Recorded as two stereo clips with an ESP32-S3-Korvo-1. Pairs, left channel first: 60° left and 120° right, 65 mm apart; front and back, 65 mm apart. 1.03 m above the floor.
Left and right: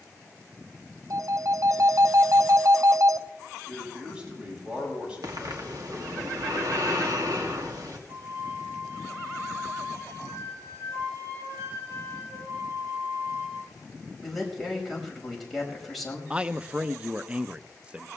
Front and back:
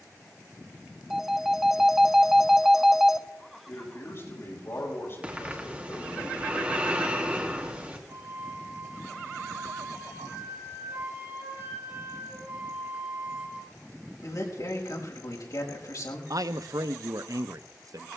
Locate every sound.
1.1 s a phone ringing: 95° right, 0.6 m
3.7 s a man speaking: 50° right, 7.5 m
5.2 s breathing: 110° right, 2.5 m
8.1 s a flute: 120° right, 6.5 m
14.2 s a man speaking: 30° right, 5.5 m
16.3 s a man speaking: 165° left, 0.6 m